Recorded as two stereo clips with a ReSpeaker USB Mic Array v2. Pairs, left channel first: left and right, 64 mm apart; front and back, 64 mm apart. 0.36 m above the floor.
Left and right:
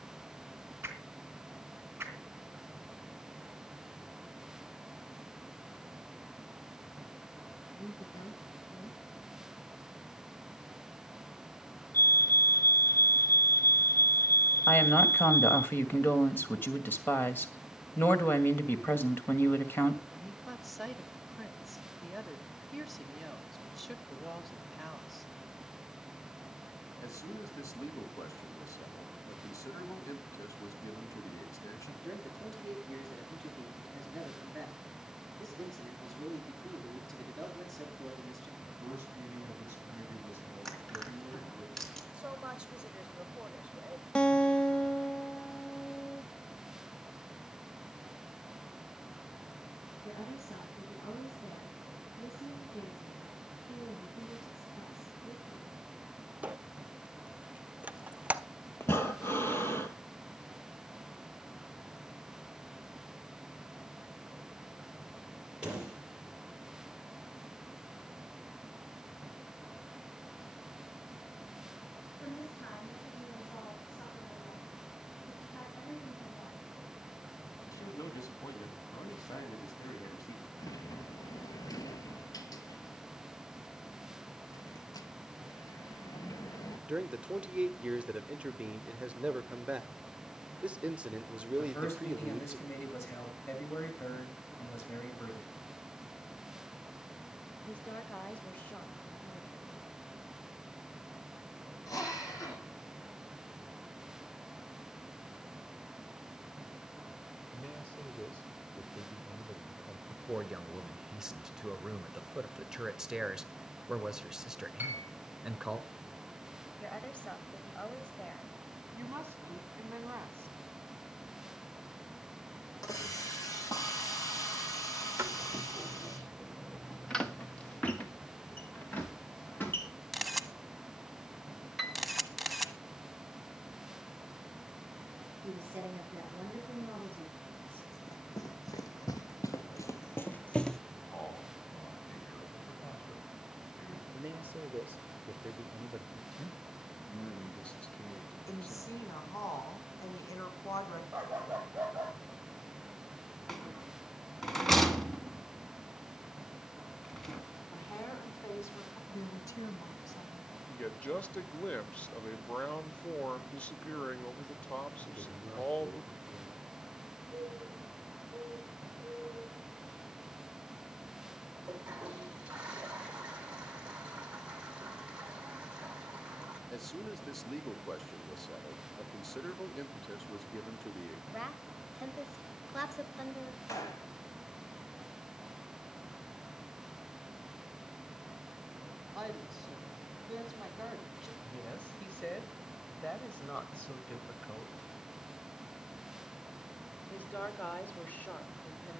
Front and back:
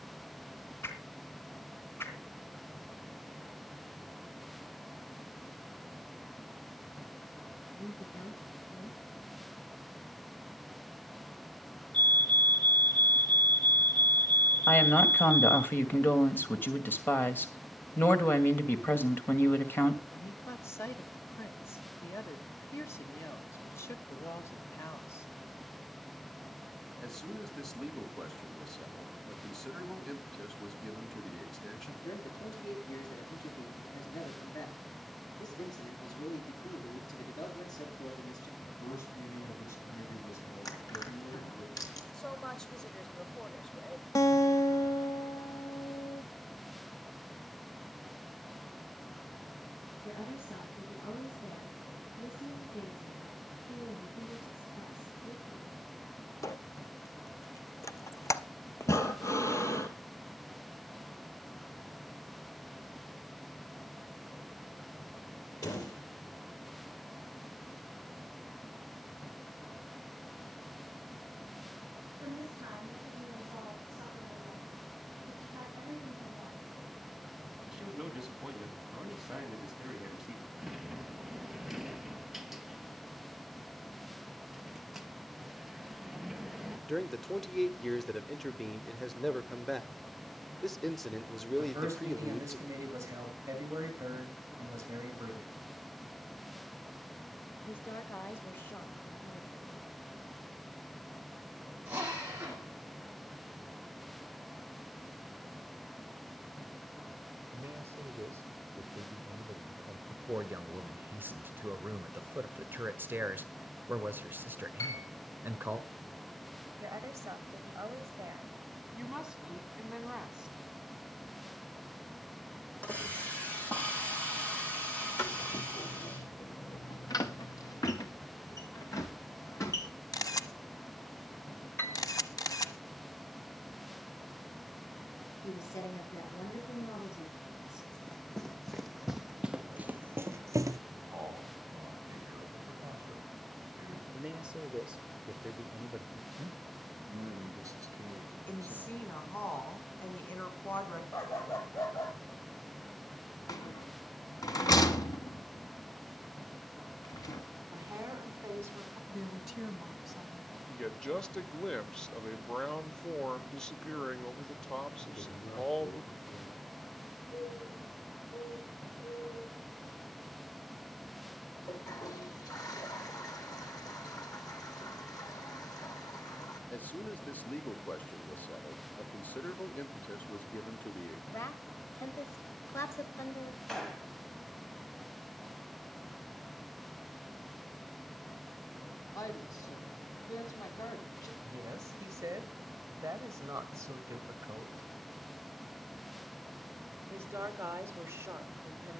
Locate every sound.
0.8 s a whoosh: 40° right, 3 m
7.7 s a woman speaking: 65° left, 5.5 m
11.9 s a fire alarm: 60° left, 2.5 m
14.7 s a woman speaking: 45° left, 2 m
20.1 s a woman speaking: straight ahead, 1.2 m
27.0 s a man speaking: 85° left, 2 m
32.0 s a man speaking: 5° left, 6 m
38.6 s a man speaking: 25° right, 5.5 m
40.6 s crushing: 5° left, 3 m
42.1 s a woman speaking: 65° right, 1.5 m
44.1 s a guitar: 20° left, 0.7 m
50.0 s a woman speaking: 50° left, 4 m
56.4 s a squeak: 25° right, 0.6 m
58.8 s breathing: 40° left, 1.7 m
65.6 s a door slam: 20° right, 5.5 m
72.2 s a woman speaking: 140° left, 6 m
77.7 s a man speaking: 95° left, 2.5 m
80.6 s a sliding door: 95° left, 1.1 m
86.9 s a man speaking: 85° right, 0.8 m
91.6 s a man speaking: 135° left, 6 m
97.7 s a woman speaking: 35° left, 1.4 m
101.9 s a drill: 115° left, 10 m
107.5 s a man speaking: 160° left, 1.1 m
110.1 s a man speaking: 165° right, 1.4 m
114.8 s a piano: 25° right, 5 m
116.8 s a woman speaking: 160° left, 1.5 m
118.9 s a woman speaking: 95° right, 1.2 m
122.8 s a hiss: 65° left, 6 m
125.2 s footsteps: 45° right, 1.1 m; by 129.9 s 30° left, 3.5 m
130.1 s a camera shutter: straight ahead, 1.1 m
131.8 s a piano: straight ahead, 1.5 m
135.4 s a woman speaking: 30° right, 7.5 m
137.9 s running footsteps: 80° left, 1.4 m; by 140.8 s 170° left, 0.6 m
140.9 s a man speaking: 140° left, 3 m
144.1 s a man speaking: 110° right, 0.8 m
146.2 s a man speaking: 155° left, 3 m
148.5 s a woman speaking: 55° left, 3.5 m
151.1 s a dog barking: 25° right, 4 m
153.5 s a rattle: 5° left, 1.8 m
157.7 s a woman speaking: 130° left, 3 m
159.1 s a woman speaking: 95° left, 2 m
160.7 s a man speaking: 65° left, 0.8 m
165.0 s a man speaking: 10° right, 4 m
167.3 s a bird: 30° right, 7.5 m
171.7 s a toilet flushing: 20° right, 3 m
176.7 s a man speaking: 5° left, 0.9 m
181.3 s a woman speaking: 5° right, 1.7 m
183.7 s a gunshot: 80° left, 2.5 m
189.2 s a woman speaking: 10° right, 3 m
191.4 s a woman speaking: 155° left, 1.6 m
197.1 s a woman speaking: 145° left, 1.7 m